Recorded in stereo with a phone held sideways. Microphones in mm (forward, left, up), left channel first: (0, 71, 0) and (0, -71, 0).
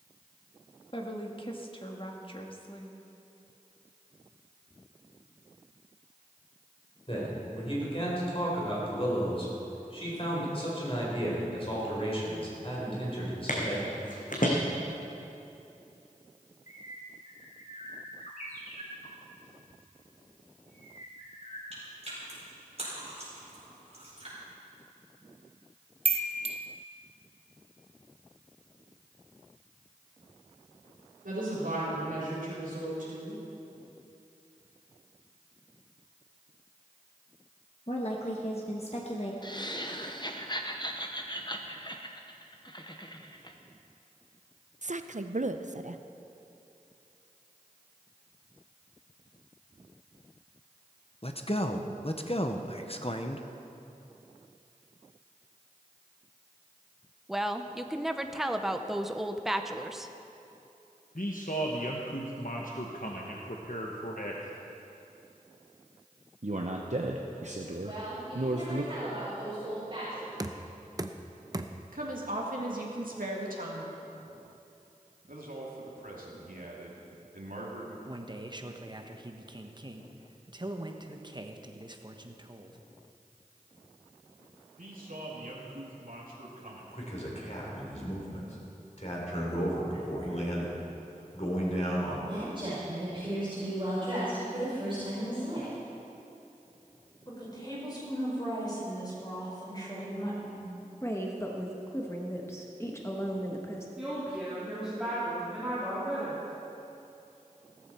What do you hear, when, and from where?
0.9 s a woman speaking: 40° left (ahead or behind), 1.4 m
7.1 s a man speaking: 40° left (ahead or behind), 4 m
13.5 s footsteps: 60° left (ahead or behind), 3 m; by 14.5 s 65° left (ahead or behind), 3 m
16.7 s a bird: 60° left (ahead or behind), 2.5 m
21.7 s chewing: 45° right (ahead or behind), 5 m
26.1 s a chime: 45° right (ahead or behind), 0.9 m
31.2 s a woman speaking: 85° right, 4.5 m
37.9 s a woman speaking: 45° left (ahead or behind), 1.2 m
39.4 s laughter: 30° left (ahead or behind), 0.8 m
44.8 s a woman speaking: 60° right (ahead or behind), 0.6 m
51.2 s a man speaking: 45° left (ahead or behind), 0.8 m
57.3 s a woman speaking: centre (ahead or behind), 0.7 m
61.1 s a man speaking: 70° left (ahead or behind), 1.0 m
66.4 s a man speaking: 55° right (ahead or behind), 0.8 m
67.8 s a woman speaking: 35° right (ahead or behind), 5 m
70.4 s knocking: 25° right (ahead or behind), 0.6 m
71.9 s a woman speaking: 75° right (ahead or behind), 1.7 m
75.3 s a man speaking: 85° right, 2.5 m
78.1 s a man speaking: 30° right (ahead or behind), 1.0 m
84.8 s a man speaking: 80° right, 2.5 m
86.9 s a man speaking: 55° left (ahead or behind), 3.5 m
92.3 s a woman speaking: 35° right (ahead or behind), 6 m
97.3 s a woman speaking: 30° left (ahead or behind), 5 m
101.0 s a woman speaking: 20° left (ahead or behind), 1.1 m
104.0 s a woman speaking: 5° right (ahead or behind), 3 m